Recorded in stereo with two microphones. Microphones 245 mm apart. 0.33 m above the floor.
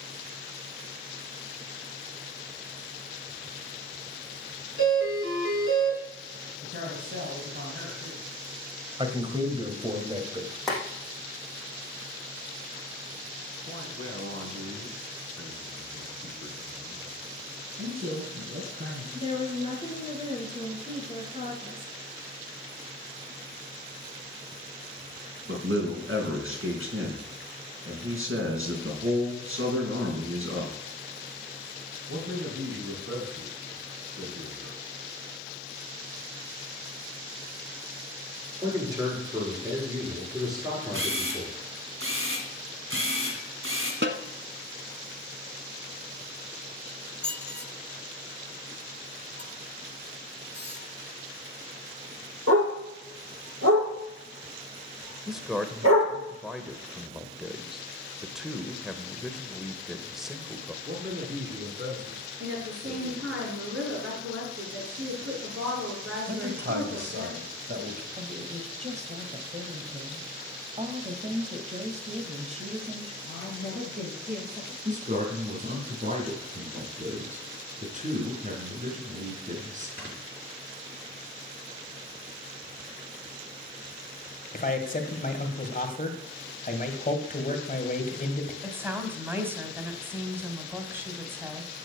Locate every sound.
4.8 s a doorbell: 70° right (ahead or behind), 4.5 m
6.6 s a man speaking: 55° right (ahead or behind), 2.5 m
9.0 s a man speaking: 20° right (ahead or behind), 1.8 m
10.7 s boiling: centre (ahead or behind), 3.5 m
13.7 s a man speaking: 70° right (ahead or behind), 3 m
17.8 s a man speaking: 65° right (ahead or behind), 2.5 m
19.1 s a woman speaking: 25° right (ahead or behind), 3.5 m
25.5 s a man speaking: 65° right (ahead or behind), 4 m
32.1 s a man speaking: 55° right (ahead or behind), 3 m
38.6 s a man speaking: 15° right (ahead or behind), 6.5 m
40.9 s a camera shutter: 65° right (ahead or behind), 2.5 m
44.0 s a snare drum: 55° right (ahead or behind), 1.0 m
47.2 s a squeak: 45° left (ahead or behind), 0.6 m
52.5 s a dog barking: 85° right, 4 m
55.3 s a man speaking: centre (ahead or behind), 1.1 m
60.9 s a man speaking: 45° right (ahead or behind), 3.5 m
62.4 s a woman speaking: 70° right (ahead or behind), 6 m
66.3 s a man speaking: 50° right (ahead or behind), 2.5 m
68.2 s a woman speaking: 30° right (ahead or behind), 1.6 m
73.2 s a woman speaking: 40° right (ahead or behind), 5.5 m
74.8 s a man speaking: 35° right (ahead or behind), 4 m
80.0 s snoring: 10° right (ahead or behind), 5 m
84.5 s a man speaking: 35° left (ahead or behind), 1.6 m
88.6 s a woman speaking: 10° right (ahead or behind), 1.8 m